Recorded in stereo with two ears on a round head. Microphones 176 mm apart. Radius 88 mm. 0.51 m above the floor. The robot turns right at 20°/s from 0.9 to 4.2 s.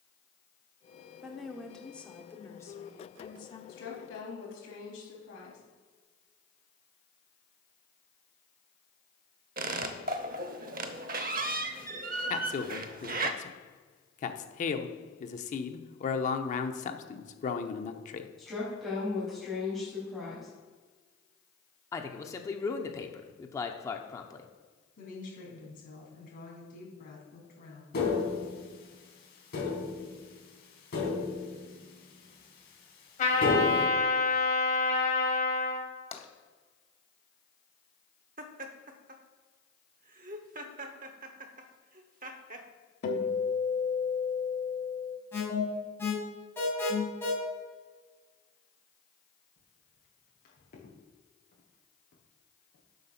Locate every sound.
1.2 s a woman speaking: 5° right, 1.0 m; by 3.6 s 40° left, 1.0 m
3.7 s a woman speaking: 65° left (ahead or behind), 4 m; by 5.6 s 70° left (ahead or behind), 4 m
9.6 s a squeak: 45° right (ahead or behind), 0.7 m
12.3 s a man speaking: 40° left (ahead or behind), 0.8 m
18.4 s a woman speaking: centre (ahead or behind), 3.5 m
21.9 s a man speaking: 15° left (ahead or behind), 0.7 m
25.0 s a woman speaking: 45° left (ahead or behind), 4 m
27.9 s tapping: 55° left (ahead or behind), 3.5 m
33.2 s a trumpet: 40° left (ahead or behind), 3 m
36.1 s tapping: 35° left (ahead or behind), 1.2 m
38.4 s laughter: 45° right (ahead or behind), 1.0 m
43.0 s a guitar: 50° left (ahead or behind), 1.5 m
45.3 s an alarm: 10° left (ahead or behind), 3.5 m
49.6 s footsteps: 45° left (ahead or behind), 4.5 m; by 53.2 s 50° left (ahead or behind), 2.5 m